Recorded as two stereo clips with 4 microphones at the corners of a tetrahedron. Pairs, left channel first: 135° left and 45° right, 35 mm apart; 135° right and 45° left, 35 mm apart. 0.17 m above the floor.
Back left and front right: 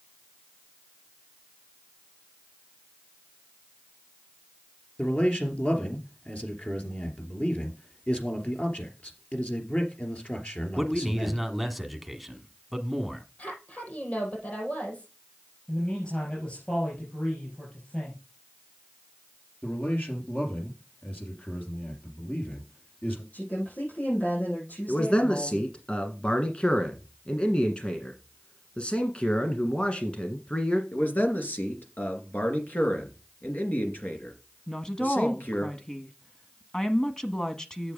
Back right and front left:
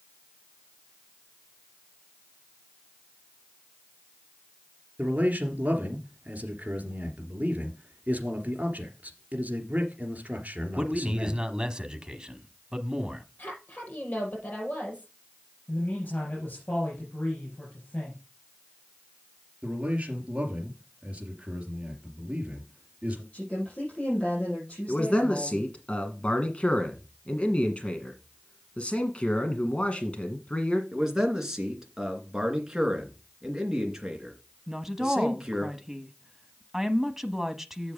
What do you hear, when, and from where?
5.0 s a man speaking: 90° left, 2.5 m
10.8 s a man speaking: 35° left, 1.1 m
13.4 s a woman speaking: straight behind, 6 m
15.7 s a man speaking: 165° right, 4 m
19.6 s a man speaking: 105° left, 4 m
23.3 s a woman speaking: 170° left, 5.5 m
24.9 s a man speaking: 175° right, 1.6 m
30.9 s a man speaking: 120° left, 2.5 m
34.7 s a woman speaking: 115° left, 1.1 m